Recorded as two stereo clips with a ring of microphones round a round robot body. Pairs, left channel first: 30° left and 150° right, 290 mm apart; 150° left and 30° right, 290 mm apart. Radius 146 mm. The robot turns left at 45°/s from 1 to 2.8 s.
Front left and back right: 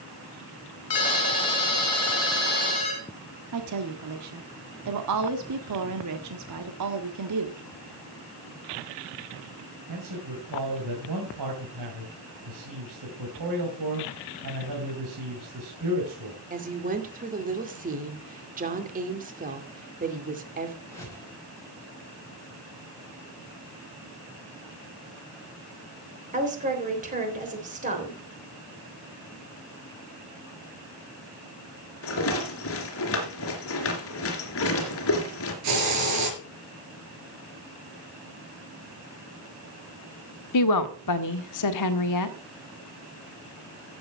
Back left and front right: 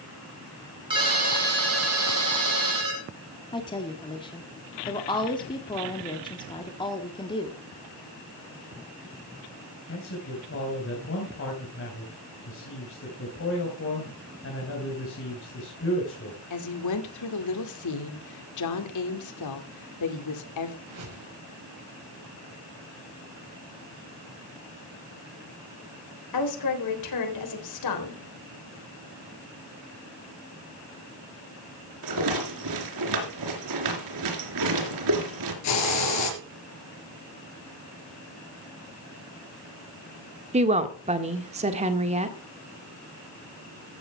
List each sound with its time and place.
0.9 s a ringtone: 45° left, 4 m; by 3.1 s 40° right, 4 m
3.5 s a woman speaking: 140° right, 1.5 m
9.9 s a man speaking: 165° right, 3.5 m
16.5 s a woman speaking: 150° left, 2 m
20.9 s a whoosh: 50° right, 5.5 m
26.3 s a woman speaking: 150° left, 3.5 m
32.0 s a rattle: 10° right, 3 m
35.6 s a hiss: straight behind, 5 m
40.5 s a woman speaking: 35° left, 1.5 m